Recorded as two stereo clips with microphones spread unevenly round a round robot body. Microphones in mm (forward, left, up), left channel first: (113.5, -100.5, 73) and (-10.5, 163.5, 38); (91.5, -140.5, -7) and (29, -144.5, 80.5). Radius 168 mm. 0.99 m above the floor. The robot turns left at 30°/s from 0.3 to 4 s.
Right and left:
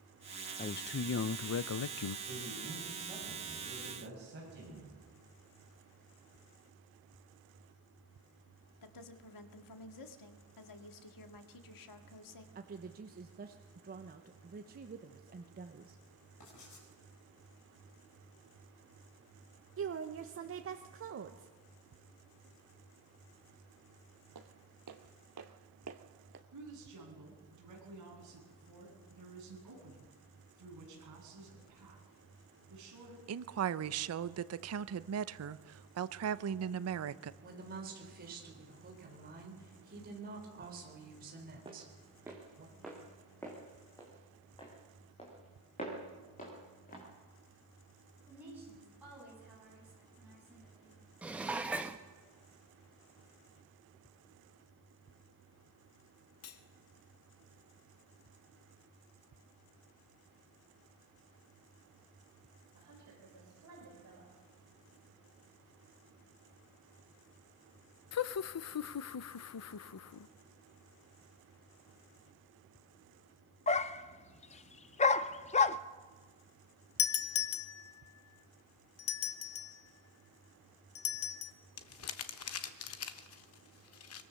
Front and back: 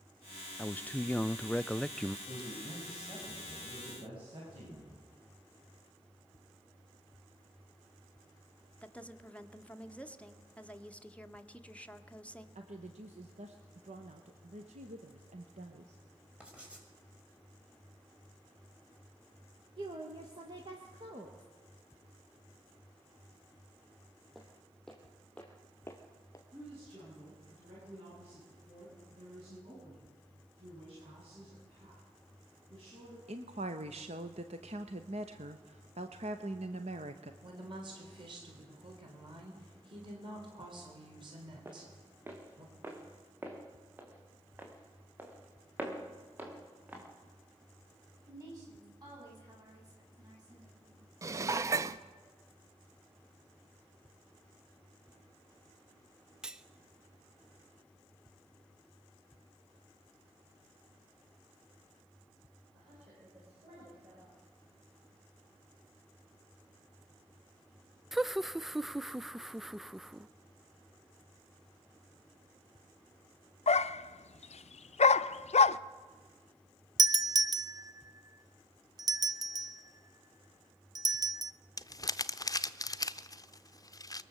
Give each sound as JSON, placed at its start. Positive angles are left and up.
{"t": 0.6, "sound": "a man speaking", "azimuth_deg": 0, "distance_m": 0.5}
{"t": 2.3, "sound": "a man speaking", "azimuth_deg": -135, "distance_m": 7.0}
{"t": 8.8, "sound": "a woman speaking", "azimuth_deg": -60, "distance_m": 1.9}
{"t": 12.6, "sound": "a woman speaking", "azimuth_deg": 155, "distance_m": 1.1}
{"t": 16.4, "sound": "writing", "azimuth_deg": -95, "distance_m": 6.5}
{"t": 19.8, "sound": "a woman speaking", "azimuth_deg": 100, "distance_m": 1.2}
{"t": 24.4, "sound": "footsteps", "azimuth_deg": 145, "distance_m": 2.0}
{"t": 26.5, "sound": "a woman speaking", "azimuth_deg": 145, "distance_m": 9.0}
{"t": 33.3, "sound": "a woman speaking", "azimuth_deg": 125, "distance_m": 0.8}
{"t": 37.4, "sound": "a woman speaking", "azimuth_deg": 175, "distance_m": 4.0}
{"t": 41.6, "sound": "footsteps", "azimuth_deg": -170, "distance_m": 3.5}
{"t": 48.3, "sound": "a woman speaking", "azimuth_deg": -160, "distance_m": 7.5}
{"t": 51.2, "sound": "dishes clattering", "azimuth_deg": -155, "distance_m": 0.5}
{"t": 56.4, "sound": "cutlery clinking", "azimuth_deg": -110, "distance_m": 1.0}
{"t": 62.7, "sound": "a woman speaking", "azimuth_deg": 145, "distance_m": 5.5}
{"t": 68.1, "sound": "laughter", "azimuth_deg": -35, "distance_m": 0.6}
{"t": 73.7, "sound": "a dog barking", "azimuth_deg": -15, "distance_m": 0.5}
{"t": 77.0, "sound": "a doorbell", "azimuth_deg": -100, "distance_m": 1.0}
{"t": 81.8, "sound": "crumpling", "azimuth_deg": -80, "distance_m": 0.8}